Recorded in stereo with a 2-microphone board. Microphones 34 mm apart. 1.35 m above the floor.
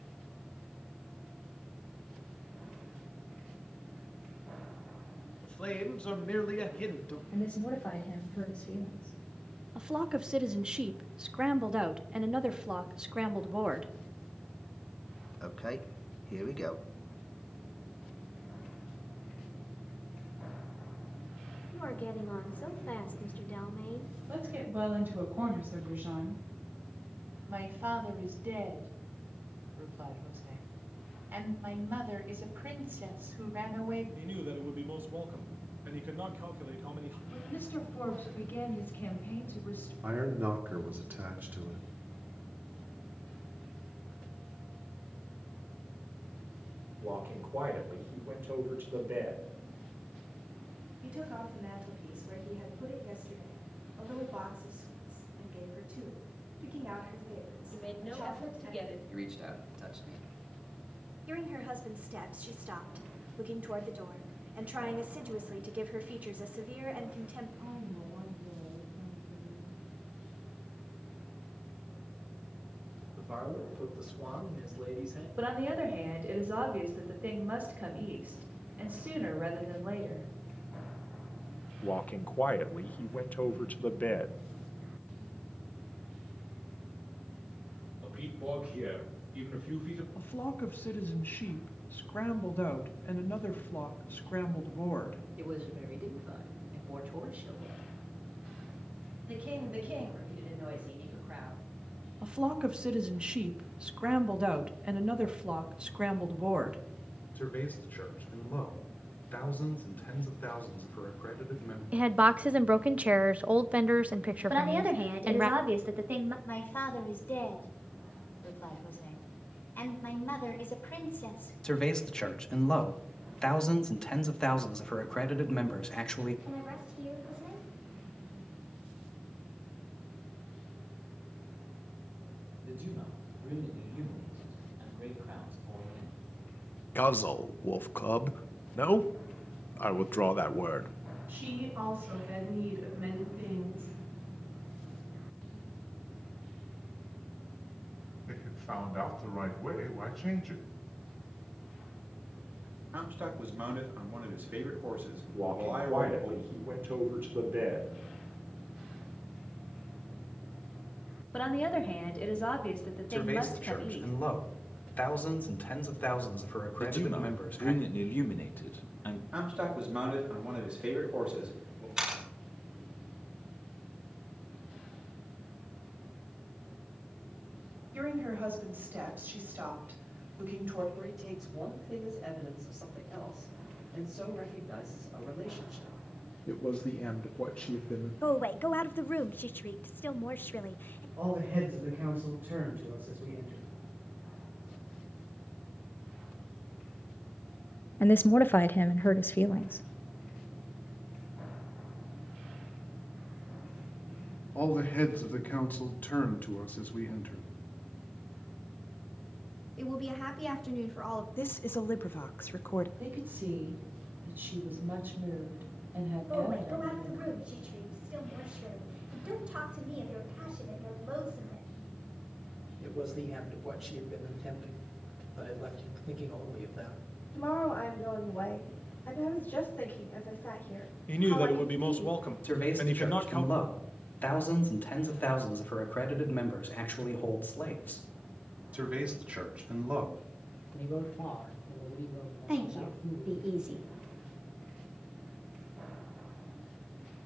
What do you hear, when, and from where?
5.4 s a man speaking: 35° left (ahead or behind), 1.8 m
7.3 s a woman speaking: 35° left (ahead or behind), 2.5 m
9.8 s a woman speaking: 25° right (ahead or behind), 1.1 m
15.4 s a man speaking: 10° left (ahead or behind), 0.9 m
21.7 s a woman speaking: 50° left (ahead or behind), 2.5 m
24.3 s a woman speaking: 65° right (ahead or behind), 6 m
27.5 s a man speaking: 85° right, 2.5 m
34.1 s a man speaking: 65° right (ahead or behind), 1.7 m
37.3 s a woman speaking: 85° left, 4.5 m
40.0 s a man speaking: 70° right (ahead or behind), 1.6 m
47.0 s a man speaking: 85° right, 4 m
51.0 s a woman speaking: 45° right (ahead or behind), 8.5 m
57.7 s a woman speaking: 10° left (ahead or behind), 7.5 m
59.1 s a man speaking: 20° right (ahead or behind), 2.5 m
61.3 s a woman speaking: 50° right (ahead or behind), 2 m
67.6 s a woman speaking: 85° right, 7.5 m
73.2 s a man speaking: 30° right (ahead or behind), 4.5 m
75.4 s a woman speaking: 55° right (ahead or behind), 2.5 m
81.8 s a man speaking: 45° left (ahead or behind), 0.7 m
88.0 s a man speaking: 40° right (ahead or behind), 5.5 m
90.2 s a woman speaking: 80° left, 1.6 m
95.4 s a man speaking: 50° right (ahead or behind), 3 m
99.3 s a woman speaking: 45° right (ahead or behind), 7 m
102.2 s a woman speaking: 30° right (ahead or behind), 1.4 m
107.3 s a man speaking: 65° left (ahead or behind), 3 m
111.9 s a woman speaking: 40° right (ahead or behind), 0.6 m
114.5 s a woman speaking: 70° right (ahead or behind), 1.3 m
116.5 s a man speaking: 85° left, 3 m
121.6 s a man speaking: 20° left (ahead or behind), 1.6 m
126.5 s a woman speaking: 25° right (ahead or behind), 4.5 m
132.6 s a man speaking: 65° right (ahead or behind), 6.5 m
136.9 s a man speaking: 70° left (ahead or behind), 0.7 m
141.3 s a woman speaking: 75° right (ahead or behind), 9 m
148.3 s a man speaking: centre (ahead or behind), 6 m
152.9 s a man speaking: 65° right (ahead or behind), 2 m
155.3 s a man speaking: 75° right (ahead or behind), 3.5 m
161.3 s a woman speaking: 35° left (ahead or behind), 1.9 m
163.1 s a man speaking: 55° left (ahead or behind), 2.5 m
166.8 s a man speaking: 70° left (ahead or behind), 1.3 m
169.3 s a man speaking: 35° right (ahead or behind), 6 m
172.0 s a camera shutter: 20° right (ahead or behind), 4 m
177.9 s a woman speaking: 70° right (ahead or behind), 4 m
180.9 s a man speaking: 5° right (ahead or behind), 3.5 m
186.5 s a man speaking: 40° left (ahead or behind), 1.1 m
188.2 s a woman speaking: 70° left (ahead or behind), 0.6 m
191.2 s a man speaking: 90° right, 5 m
198.0 s a woman speaking: 75° left (ahead or behind), 0.5 m
204.6 s a man speaking: 60° left (ahead or behind), 2 m
209.8 s a woman speaking: 10° left (ahead or behind), 1.3 m
211.4 s a woman speaking: 80° left, 0.7 m
213.0 s a woman speaking: 75° right (ahead or behind), 4 m
216.3 s a woman speaking: 35° right (ahead or behind), 6 m
222.8 s a man speaking: centre (ahead or behind), 5 m
227.3 s a woman speaking: 60° left (ahead or behind), 5 m
231.1 s a man speaking: 45° left (ahead or behind), 1.2 m
232.4 s a man speaking: 65° left (ahead or behind), 2.5 m
238.7 s a man speaking: 40° right (ahead or behind), 2.5 m
240.7 s a man speaking: 70° left (ahead or behind), 4.5 m
242.5 s a woman speaking: 25° right (ahead or behind), 2.5 m